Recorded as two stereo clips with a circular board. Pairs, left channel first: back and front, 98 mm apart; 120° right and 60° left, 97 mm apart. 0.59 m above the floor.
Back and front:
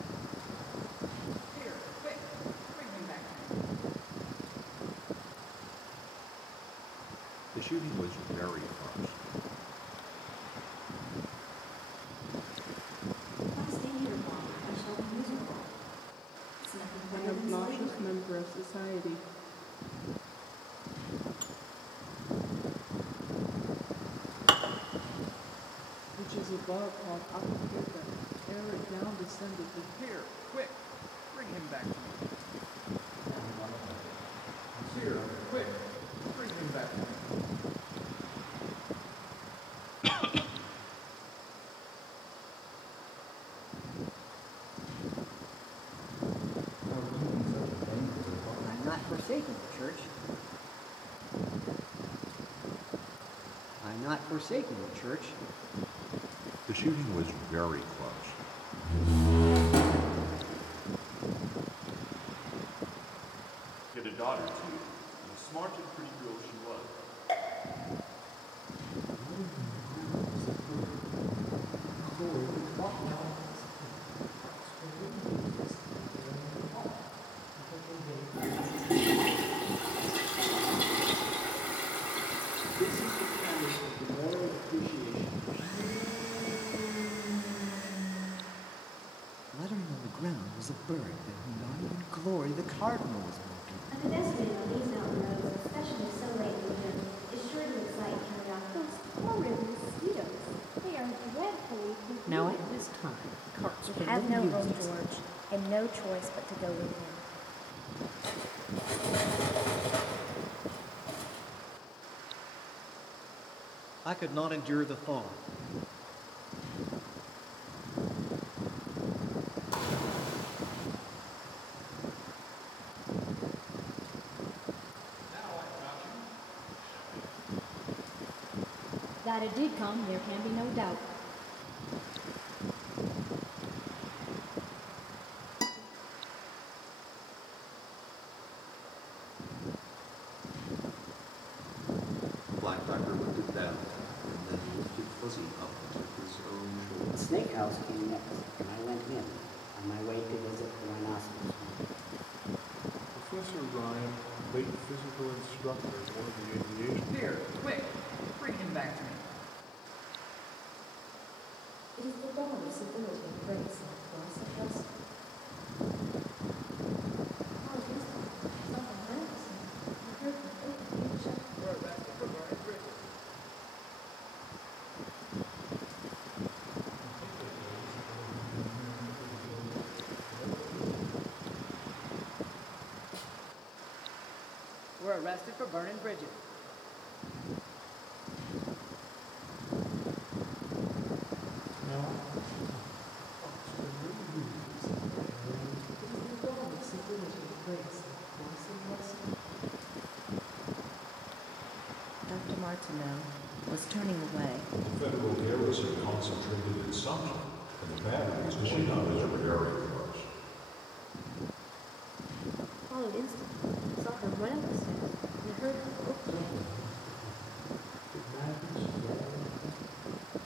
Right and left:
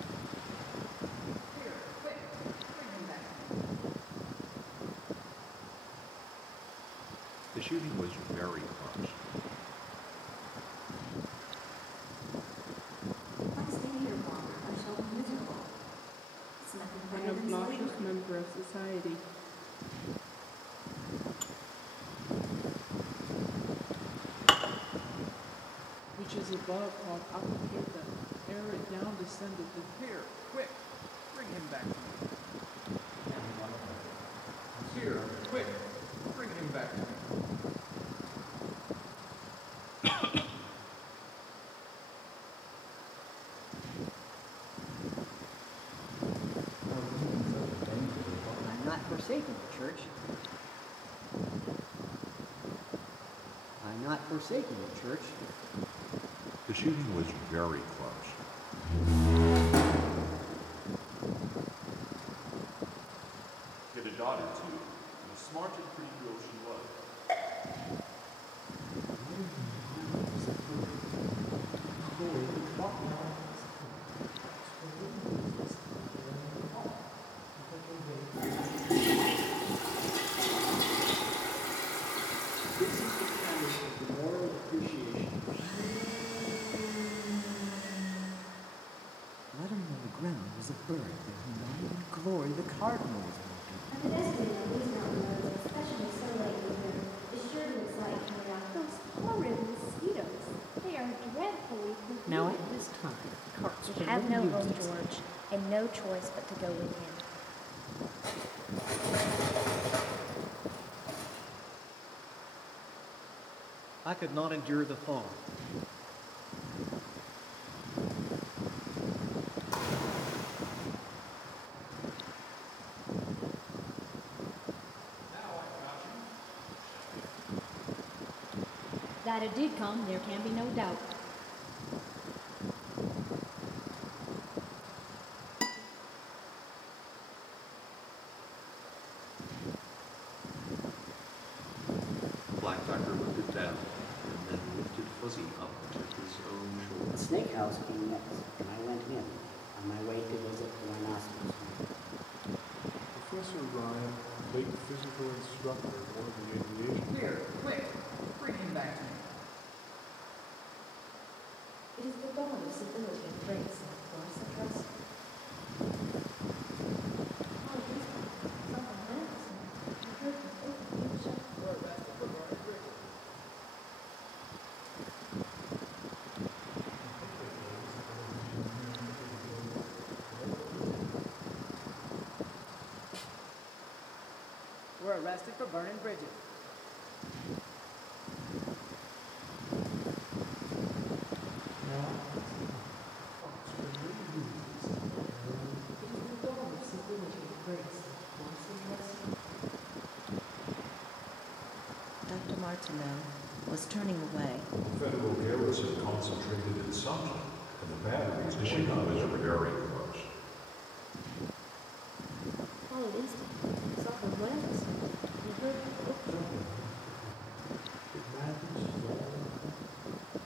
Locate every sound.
1.5 s a man speaking: 110° left, 5.5 m
7.5 s a man speaking: 135° left, 0.9 m
13.6 s a woman speaking: straight behind, 7 m
17.1 s a woman speaking: 170° right, 0.8 m
21.4 s dishes clattering: 35° right, 0.6 m
26.2 s a woman speaking: 155° left, 0.9 m
30.0 s a man speaking: 35° left, 0.8 m
33.3 s a man speaking: 150° right, 4.5 m
34.9 s a man speaking: 145° left, 4 m
40.0 s a cough: 110° right, 0.6 m
46.9 s a man speaking: 160° right, 3 m
48.6 s a man speaking: 170° right, 1.0 m
53.8 s a man speaking: 80° left, 0.8 m
56.7 s a man speaking: 30° left, 0.7 m
58.8 s a door slam: 175° right, 2.5 m
63.9 s a man speaking: 115° left, 2.5 m
67.3 s a pop: 175° right, 4 m
69.2 s a man speaking: 150° left, 3.5 m
73.0 s a man speaking: 145° right, 7 m
78.3 s a toilet flushing: 70° right, 3 m
82.8 s a man speaking: 165° right, 1.8 m
85.4 s a blender: 120° right, 3 m
89.5 s a man speaking: 85° left, 0.8 m
93.9 s a woman speaking: 80° right, 6 m
98.7 s a woman speaking: 20° right, 1.1 m
102.3 s a man speaking: 25° left, 0.8 m
103.9 s a woman speaking: 135° left, 0.7 m
108.2 s cutlery clinking: 165° right, 2 m
114.0 s a man speaking: 105° left, 0.6 m
119.7 s a splash: 165° right, 1.6 m
125.3 s a man speaking: 70° right, 7.5 m
129.2 s a woman speaking: 10° right, 0.7 m
135.6 s a guitar: 170° left, 0.5 m
142.6 s a man speaking: 15° right, 1.7 m
147.2 s a man speaking: 145° right, 1.6 m
153.2 s a man speaking: 120° right, 1.3 m
157.1 s a man speaking: 95° left, 4.5 m
162.0 s a woman speaking: 45° right, 4.5 m
167.6 s a woman speaking: 125° left, 4.5 m
171.6 s a man speaking: 110° right, 1.8 m
177.0 s a man speaking: straight behind, 7.5 m
183.1 s a snare drum: 160° left, 1.1 m
185.0 s a man speaking: 70° right, 0.8 m
191.8 s a man speaking: 110° left, 4 m
196.0 s a woman speaking: 125° left, 4.5 m
202.3 s a woman speaking: 50° right, 0.8 m
204.7 s a man speaking: 175° right, 7.5 m
208.6 s a man speaking: 25° right, 7 m
212.9 s a woman speaking: 75° left, 1.6 m
216.2 s a man speaking: 170° right, 2 m